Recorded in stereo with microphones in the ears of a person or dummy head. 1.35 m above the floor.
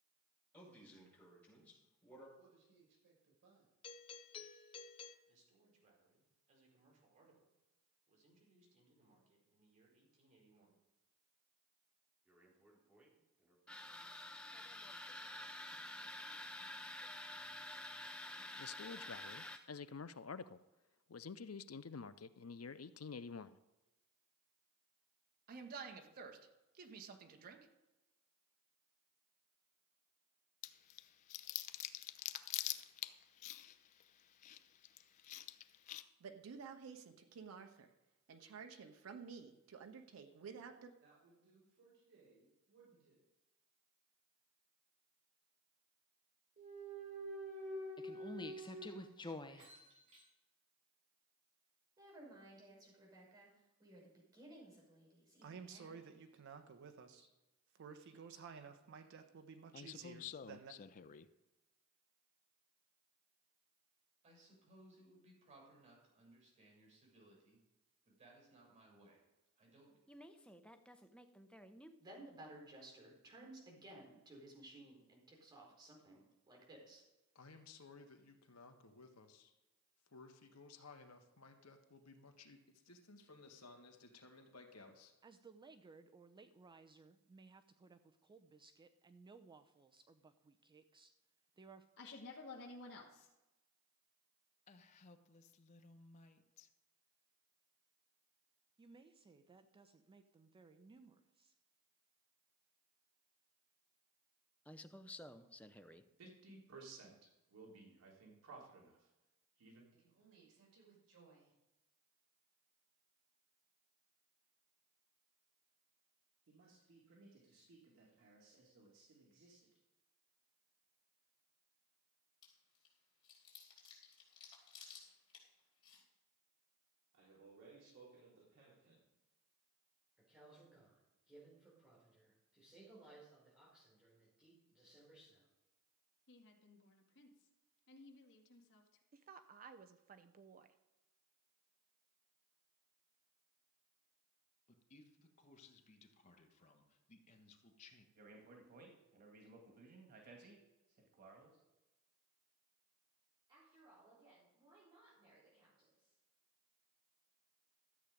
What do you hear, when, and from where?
0.5 s a man speaking: 5° left (ahead or behind), 5.5 m
2.4 s a man speaking: 70° right (ahead or behind), 6 m
3.8 s a doorbell: 25° left (ahead or behind), 1.0 m
5.3 s a man speaking: 40° right (ahead or behind), 4.5 m
12.2 s a man speaking: 15° right (ahead or behind), 4.5 m
13.7 s crushing: 10° left (ahead or behind), 0.6 m
18.6 s a man speaking: 70° left (ahead or behind), 0.5 m
25.5 s a man speaking: 55° right (ahead or behind), 1.7 m
30.6 s chewing: 40° left (ahead or behind), 0.8 m
36.2 s a woman speaking: 80° right, 1.2 m
41.0 s a man speaking: 75° right (ahead or behind), 4.5 m
46.6 s a clunk: 45° right (ahead or behind), 4.5 m
48.0 s a woman speaking: 25° left (ahead or behind), 0.9 m
49.5 s a bell: 40° right (ahead or behind), 7.5 m
52.0 s a woman speaking: 20° right (ahead or behind), 6 m
55.4 s a man speaking: 60° right (ahead or behind), 1.3 m
59.7 s a man speaking: 40° left (ahead or behind), 0.5 m
64.2 s a man speaking: 40° right (ahead or behind), 6.5 m
70.1 s a woman speaking: 10° left (ahead or behind), 0.8 m
72.0 s a woman speaking: 25° right (ahead or behind), 4 m
77.3 s a man speaking: 80° left, 1.4 m
82.7 s a man speaking: 80° left, 1.9 m
85.2 s a woman speaking: 20° right (ahead or behind), 0.7 m
92.0 s a woman speaking: 60° left (ahead or behind), 1.3 m
94.7 s a woman speaking: 35° left (ahead or behind), 1.1 m
98.8 s a woman speaking: 20° right (ahead or behind), 0.9 m
104.7 s a man speaking: 5° left (ahead or behind), 0.8 m
106.2 s a man speaking: 90° right, 3 m
109.9 s a woman speaking: 85° right, 5.5 m
116.5 s a man speaking: 65° right (ahead or behind), 2.5 m
122.4 s chewing: 25° left (ahead or behind), 4 m
127.1 s a man speaking: 70° right (ahead or behind), 4 m
130.2 s a man speaking: 5° right (ahead or behind), 4.5 m
136.3 s a woman speaking: 65° left (ahead or behind), 2.0 m
139.1 s a woman speaking: 40° right (ahead or behind), 0.8 m
144.7 s a man speaking: 35° left (ahead or behind), 1.2 m
148.2 s a man speaking: 45° right (ahead or behind), 2 m
153.5 s a woman speaking: 30° right (ahead or behind), 4.5 m